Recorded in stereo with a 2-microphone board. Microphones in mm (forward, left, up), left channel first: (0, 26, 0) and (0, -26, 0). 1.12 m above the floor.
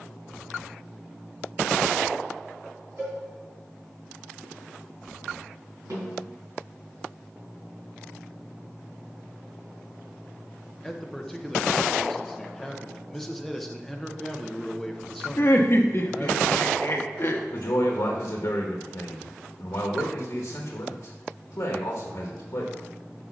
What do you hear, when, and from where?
3.0 s a cowbell: 50° right (ahead or behind), 4 m
5.9 s a snare drum: 70° right (ahead or behind), 3 m
10.8 s a man speaking: 5° left (ahead or behind), 0.8 m
15.4 s laughter: 50° left (ahead or behind), 0.9 m
17.5 s a man speaking: 80° left, 1.0 m